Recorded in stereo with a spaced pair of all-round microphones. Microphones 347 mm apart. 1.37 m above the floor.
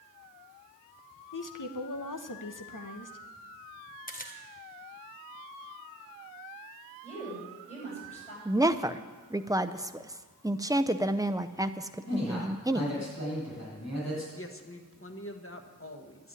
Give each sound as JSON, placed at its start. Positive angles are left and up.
{"t": 1.3, "sound": "a woman speaking", "side_deg": 65, "distance_m": 1.1}
{"t": 4.1, "sound": "a camera shutter", "side_deg": 25, "distance_m": 1.2}
{"t": 7.0, "sound": "a woman speaking", "side_deg": 20, "distance_m": 8.0}
{"t": 8.4, "sound": "a woman speaking", "side_deg": -10, "distance_m": 0.6}
{"t": 12.1, "sound": "a man speaking", "side_deg": 50, "distance_m": 8.0}
{"t": 14.3, "sound": "a woman speaking", "side_deg": 40, "distance_m": 1.1}